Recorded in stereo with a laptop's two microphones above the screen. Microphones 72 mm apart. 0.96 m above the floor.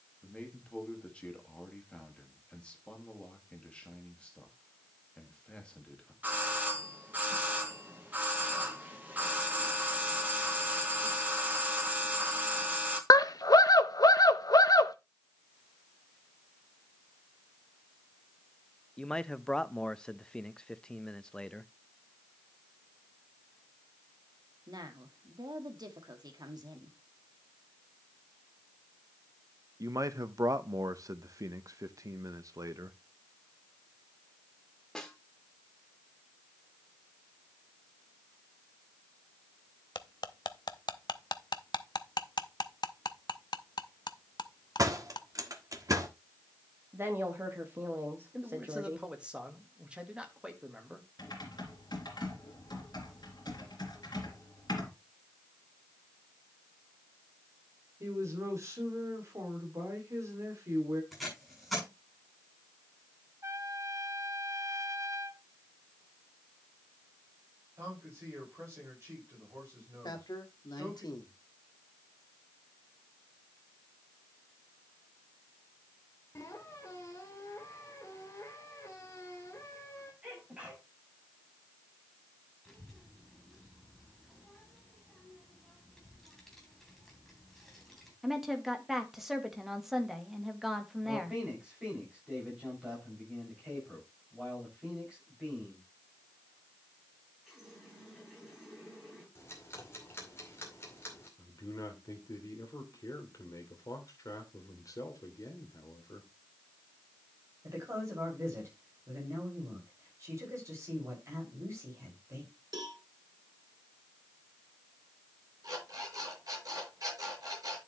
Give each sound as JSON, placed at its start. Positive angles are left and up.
{"t": 0.2, "sound": "a man speaking", "side_deg": 15, "distance_m": 1.7}
{"t": 6.2, "sound": "a doorbell", "side_deg": -25, "distance_m": 1.8}
{"t": 13.1, "sound": "a scream", "side_deg": 55, "distance_m": 0.5}
{"t": 19.0, "sound": "a man speaking", "side_deg": 10, "distance_m": 0.7}
{"t": 24.7, "sound": "a woman speaking", "side_deg": -70, "distance_m": 1.5}
{"t": 29.8, "sound": "a man speaking", "side_deg": -50, "distance_m": 0.8}
{"t": 35.0, "sound": "a snare drum", "side_deg": 10, "distance_m": 1.3}
{"t": 40.0, "sound": "cutlery clinking", "side_deg": 80, "distance_m": 0.6}
{"t": 44.8, "sound": "a door slam", "side_deg": -50, "distance_m": 1.3}
{"t": 46.9, "sound": "a woman speaking", "side_deg": -30, "distance_m": 1.6}
{"t": 48.3, "sound": "a man speaking", "side_deg": -15, "distance_m": 1.4}
{"t": 51.2, "sound": "typing on a keyboard", "side_deg": 75, "distance_m": 3.5}
{"t": 58.0, "sound": "a woman speaking", "side_deg": -45, "distance_m": 2.5}
{"t": 61.1, "sound": "tape being pulled", "side_deg": 0, "distance_m": 7.5}
{"t": 63.4, "sound": "a trumpet", "side_deg": -45, "distance_m": 1.0}
{"t": 67.8, "sound": "a man speaking", "side_deg": -40, "distance_m": 5.5}
{"t": 70.0, "sound": "a man speaking", "side_deg": 70, "distance_m": 1.6}
{"t": 76.3, "sound": "a squeak", "side_deg": 40, "distance_m": 3.0}
{"t": 80.2, "sound": "a sneeze", "side_deg": -20, "distance_m": 5.5}
{"t": 82.7, "sound": "a child speaking", "side_deg": 5, "distance_m": 3.5}
{"t": 88.2, "sound": "a woman speaking", "side_deg": -5, "distance_m": 1.3}
{"t": 91.0, "sound": "a man speaking", "side_deg": -15, "distance_m": 6.0}
{"t": 97.5, "sound": "a running tap", "side_deg": -5, "distance_m": 5.0}
{"t": 99.3, "sound": "ticking", "side_deg": 35, "distance_m": 2.5}
{"t": 101.4, "sound": "a man speaking", "side_deg": 50, "distance_m": 2.5}
{"t": 107.6, "sound": "a woman speaking", "side_deg": -40, "distance_m": 5.5}
{"t": 112.7, "sound": "a cowbell", "side_deg": -60, "distance_m": 3.0}
{"t": 115.6, "sound": "an alarm clock", "side_deg": -55, "distance_m": 6.0}